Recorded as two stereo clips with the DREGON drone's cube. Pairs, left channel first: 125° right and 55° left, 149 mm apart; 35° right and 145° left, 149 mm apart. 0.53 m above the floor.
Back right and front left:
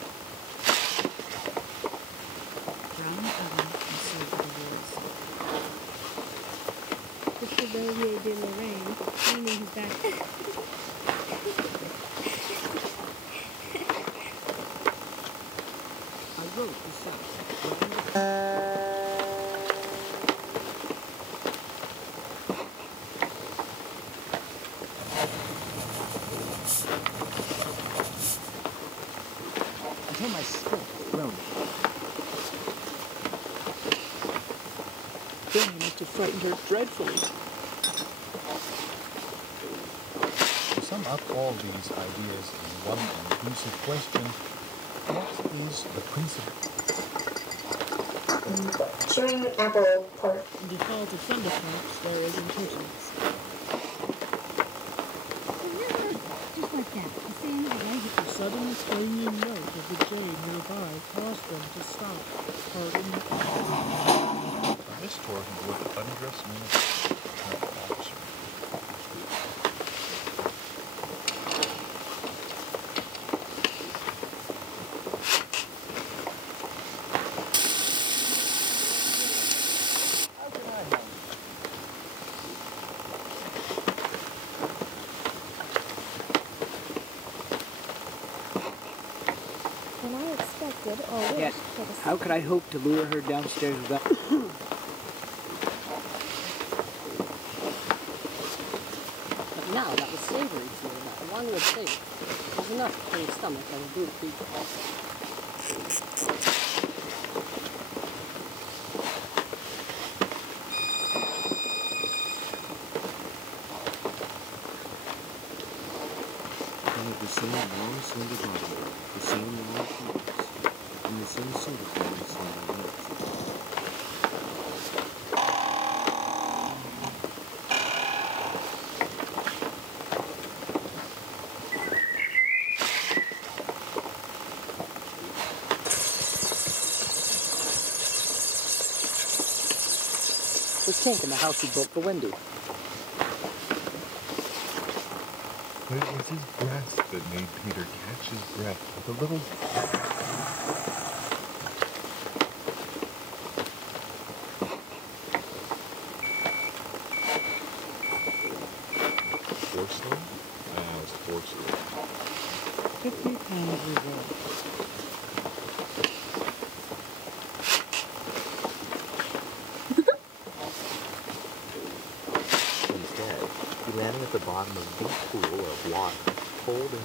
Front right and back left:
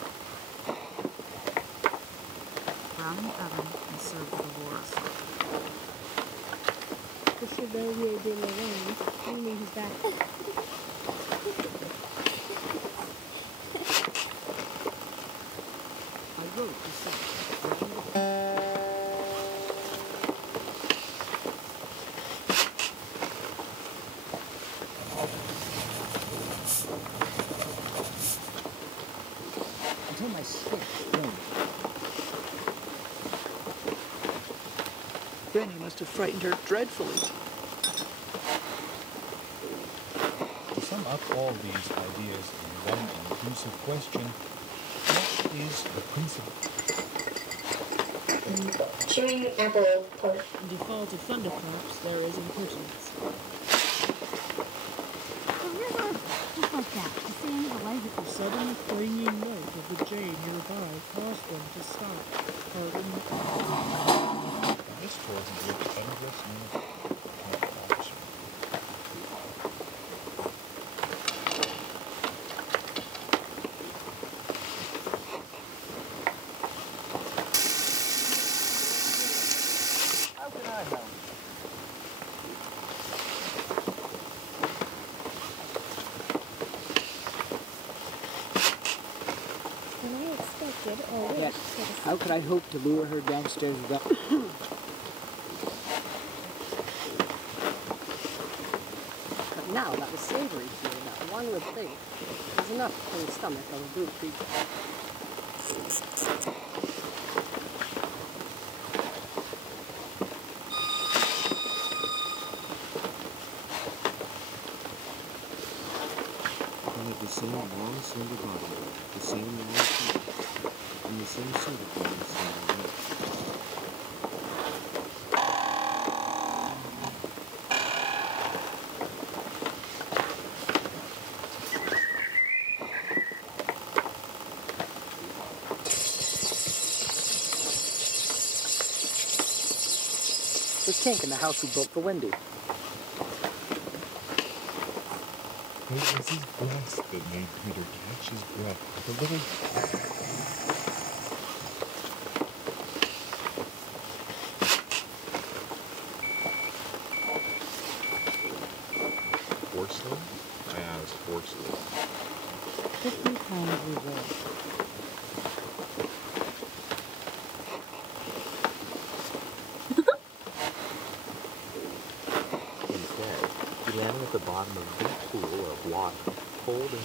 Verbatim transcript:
Правильно, правильно. Nasıl burası? This is where you're doing the rain. You know he's back. I wrote the song. Until my script, no. Then you must have frightened her dreadfully. To sum up all these ideas in one inclusive question, what is the principle? Chewing apple part. In default of thunderclaps, there is impertinence. Just like that. The thing right. The sudden clanging note of the J nearby caused them to stop. Pardon. This tour can be a undress minute. Yet, how could I hope to lure her downstairs without... But now that was savory to me, that one would think was enough to turn the stomach of a brute creature. They have the same long, slender body, the same long fingers, and the same cervical and slender legs. There's Tink in the house we built for Wendy. But it was his breast that made Peter catch his breath with a little... Porcelain? I asked porcelain. Fifty pounds reward. Instead, he landed at the bottom of a big pool of water, cold and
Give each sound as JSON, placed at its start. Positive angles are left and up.
{"t": 3.0, "sound": "a woman speaking", "azimuth_deg": -145}
{"t": 7.4, "sound": "a woman speaking", "azimuth_deg": 75}
{"t": 10.0, "sound": "a giggle", "azimuth_deg": -95}
{"t": 16.4, "sound": "a man speaking", "azimuth_deg": -170}
{"t": 18.1, "sound": "a guitar", "azimuth_deg": -10}
{"t": 24.9, "sound": "writing", "azimuth_deg": 105}
{"t": 30.1, "sound": "a man speaking", "azimuth_deg": 130}
{"t": 35.5, "sound": "a man speaking", "azimuth_deg": 55}
{"t": 37.2, "sound": "a rattle", "azimuth_deg": 100}
{"t": 40.7, "sound": "a man speaking", "azimuth_deg": 115}
{"t": 46.6, "sound": "cutlery clinking", "azimuth_deg": 170}
{"t": 48.5, "sound": "chewing", "azimuth_deg": 165}
{"t": 50.6, "sound": "a woman speaking", "azimuth_deg": -170}
{"t": 55.6, "sound": "a woman speaking", "azimuth_deg": 55}
{"t": 58.2, "sound": "a woman speaking", "azimuth_deg": -175}
{"t": 63.3, "sound": "a sliding door", "azimuth_deg": -85}
{"t": 64.9, "sound": "a man speaking", "azimuth_deg": -25}
{"t": 71.3, "sound": "crushing", "azimuth_deg": -120}
{"t": 77.5, "sound": "frying", "azimuth_deg": 95}
{"t": 80.4, "sound": "a man speaking", "azimuth_deg": 60}
{"t": 90.0, "sound": "a woman speaking", "azimuth_deg": 125}
{"t": 91.4, "sound": "a man speaking", "azimuth_deg": -50}
{"t": 94.1, "sound": "a cough", "azimuth_deg": -95}
{"t": 99.6, "sound": "a man speaking", "azimuth_deg": 85}
{"t": 105.6, "sound": "a camera shutter", "azimuth_deg": 90}
{"t": 110.7, "sound": "a violin", "azimuth_deg": -155}
{"t": 117.0, "sound": "a man speaking", "azimuth_deg": -170}
{"t": 123.2, "sound": "a gunshot", "azimuth_deg": -170}
{"t": 125.4, "sound": "a squeak", "azimuth_deg": 100}
{"t": 131.7, "sound": "a bird", "azimuth_deg": -150}
{"t": 135.8, "sound": "a bird", "azimuth_deg": -20}
{"t": 140.9, "sound": "a man speaking", "azimuth_deg": 85}
{"t": 145.9, "sound": "a man speaking", "azimuth_deg": -45}
{"t": 149.6, "sound": "a toilet flushing", "azimuth_deg": -45}
{"t": 156.2, "sound": "an alarm clock", "azimuth_deg": -80}
{"t": 159.7, "sound": "a man speaking", "azimuth_deg": 60}
{"t": 163.0, "sound": "a woman speaking", "azimuth_deg": -100}
{"t": 169.9, "sound": "a giggle", "azimuth_deg": 60}
{"t": 172.9, "sound": "a man speaking", "azimuth_deg": -175}